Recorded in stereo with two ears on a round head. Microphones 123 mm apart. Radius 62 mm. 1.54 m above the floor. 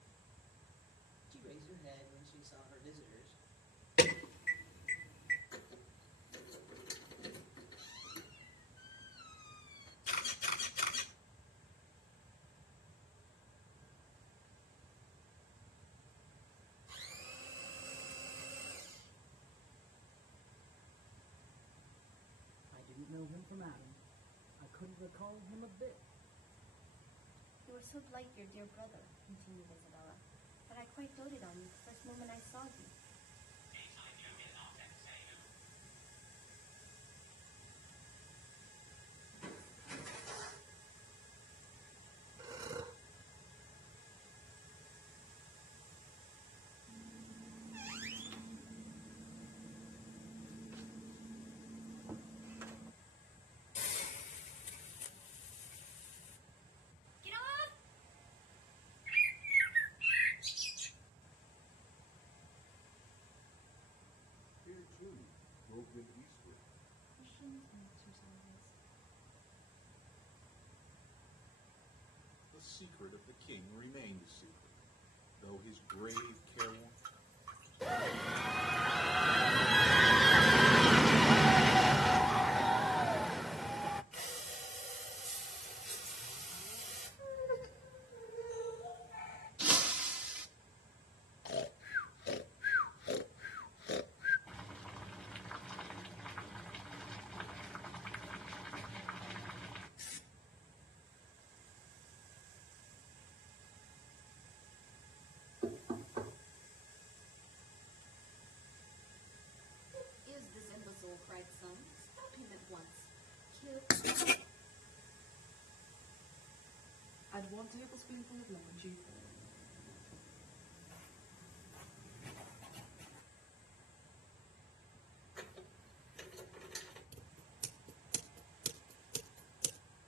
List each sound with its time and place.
1.3 s a man speaking: centre (ahead or behind), 10 m
4.0 s an alarm: 70° left (ahead or behind), 2 m
5.5 s a squeak: 30° left (ahead or behind), 2 m
10.1 s a camera shutter: 70° left (ahead or behind), 2.5 m
16.9 s a blender: 20° right (ahead or behind), 4.5 m
22.7 s a man speaking: 70° right (ahead or behind), 1.3 m
27.7 s a woman speaking: 15° left (ahead or behind), 3 m
33.7 s whispering: 35° right (ahead or behind), 8.5 m
39.3 s crushing: centre (ahead or behind), 9 m
42.4 s breathing: 25° right (ahead or behind), 0.7 m
46.9 s a squeak: 15° right (ahead or behind), 0.5 m
53.8 s a hiss: 55° left (ahead or behind), 0.9 m
57.2 s a shout: 20° right (ahead or behind), 3 m
59.1 s a bird: 5° right (ahead or behind), 1.9 m
64.7 s a man speaking: 50° left (ahead or behind), 1.7 m
67.1 s a woman speaking: 50° left (ahead or behind), 4 m
72.5 s a man speaking: 35° left (ahead or behind), 1.3 m
75.9 s a running tap: 25° right (ahead or behind), 5 m
77.8 s a scream: centre (ahead or behind), 0.6 m
84.1 s breathing: centre (ahead or behind), 6.5 m
87.2 s laughter: 75° left (ahead or behind), 1.7 m
89.6 s breaking glass: 10° right (ahead or behind), 1.1 m
91.5 s snoring: 80° left, 0.5 m
94.5 s boiling: 5° left (ahead or behind), 1.9 m
100.0 s tape being pulled: 80° left, 2 m
105.6 s knocking: 35° right (ahead or behind), 1.8 m
109.9 s a woman speaking: 35° right (ahead or behind), 4.5 m
113.9 s writing: 70° left (ahead or behind), 0.9 m
117.3 s a woman speaking: 15° left (ahead or behind), 4.5 m
119.0 s footsteps: centre (ahead or behind), 2 m; by 123.2 s 20° left (ahead or behind), 4 m
122.2 s a zipper: 5° right (ahead or behind), 9 m
125.4 s a squeak: centre (ahead or behind), 3 m
127.1 s scissors: 60° right (ahead or behind), 1.9 m